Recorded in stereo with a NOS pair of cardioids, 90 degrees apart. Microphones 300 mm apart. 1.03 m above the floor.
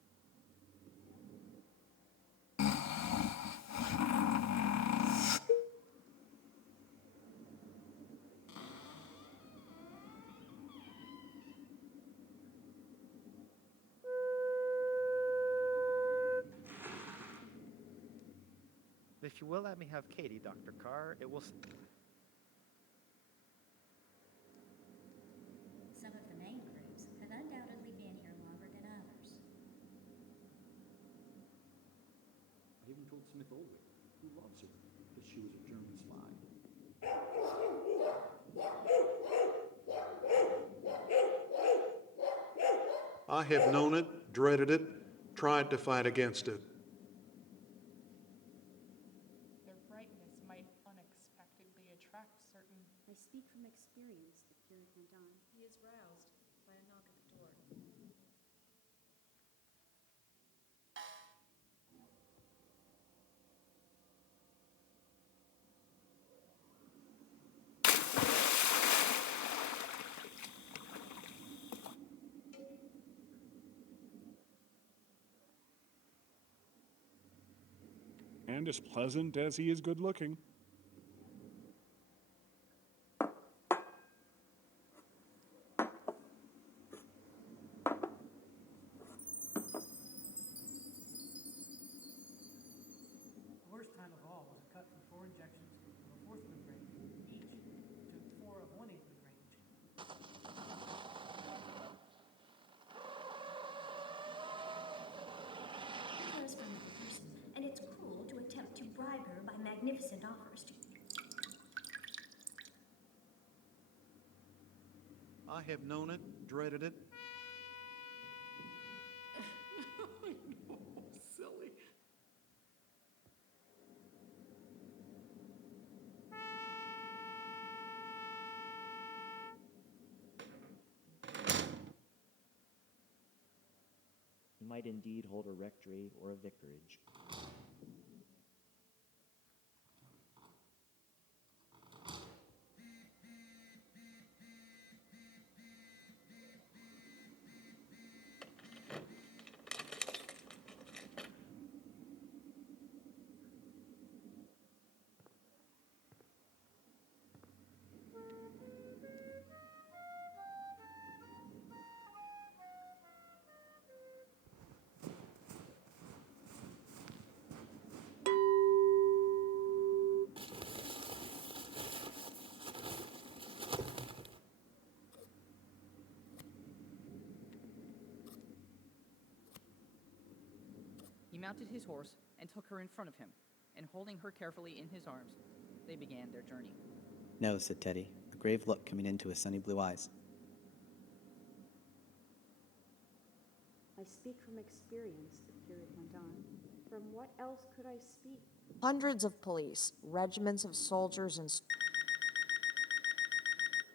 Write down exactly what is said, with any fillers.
If you will let me have Katie, Doctor Carr, it will... Some of the main groups have undoubtedly been here longer than others. I even told Smith Oldwick, who loves her, that she was a German spy. I have known it, dreaded it, tried to fight against it. I speak from experience, the Fury went on. He is roused by a knock at the door. And as pleasant as he is good looking. To bribe her by magnificent offers to... I have known it, dreaded it. No, silly. He might indeed hold a rectory or a vicarage. He mounted his horse and took her in front of him, and holding her carefully in his arms, they began their journey. No, said Teddy, a grave look coming into his sunny blue eyes. I speak from experience, the curate went on. From what else could I speak? Hundreds of police, regiments of soldiers, and...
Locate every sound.
2.6 s snoring: 55° left, 1.3 m
5.5 s a cowbell: 70° left, 1.0 m
8.5 s a cupboard door: 65° left, 9.5 m
14.0 s a flute: 5° right, 0.6 m
16.5 s crushing: 5° right, 9.5 m
19.2 s a man speaking: 70° right, 0.5 m
21.6 s snoring: 35° right, 6.5 m
25.9 s a woman speaking: 30° right, 7 m
32.8 s a man speaking: 65° right, 2.5 m
37.0 s a dog barking: 55° left, 8 m
43.3 s a man speaking: straight ahead, 3 m
49.7 s a woman speaking: straight ahead, 5.5 m
53.1 s a woman speaking: 55° right, 2.0 m
55.5 s a woman speaking: 35° left, 6 m
61.0 s a snare drum: 40° right, 3.5 m
67.8 s a splash: 65° left, 1.3 m
72.5 s a cowbell: 55° left, 5 m
78.5 s a man speaking: 25° right, 0.5 m
83.2 s dishes clattering: 10° left, 1.2 m
89.2 s a chime: 5° right, 2.5 m
93.6 s a man speaking: 5° left, 8.5 m
100.0 s sawing: 15° right, 0.6 m
106.2 s a woman speaking: 40° left, 7.5 m
110.8 s dripping: 40° right, 2.5 m
115.5 s a man speaking: 65° right, 1.1 m
117.1 s a trumpet: 65° left, 3 m
119.3 s a giggle: 65° right, 3.5 m
126.3 s a trumpet: 10° left, 0.6 m
130.4 s a rattle: 35° right, 1.2 m
134.6 s a man speaking: 25° left, 0.9 m
137.1 s a rattle: 15° right, 6 m
142.5 s a phone buzzing: 30° left, 9.5 m
148.4 s keys jangling: straight ahead, 3.5 m
155.2 s footsteps: 5° right, 5 m
158.1 s a flute: 10° right, 4 m
164.4 s running footsteps: 70° right, 4.5 m
168.3 s a clink: 60° right, 0.6 m
170.4 s crumpling: 15° right, 3 m
174.6 s scissors: 55° left, 1.5 m
181.3 s a man speaking: straight ahead, 0.7 m
187.4 s a man speaking: 20° left, 0.7 m
194.0 s a woman speaking: straight ahead, 2.5 m
198.8 s a woman speaking: 15° left, 0.8 m
201.7 s an alarm clock: 35° left, 1.2 m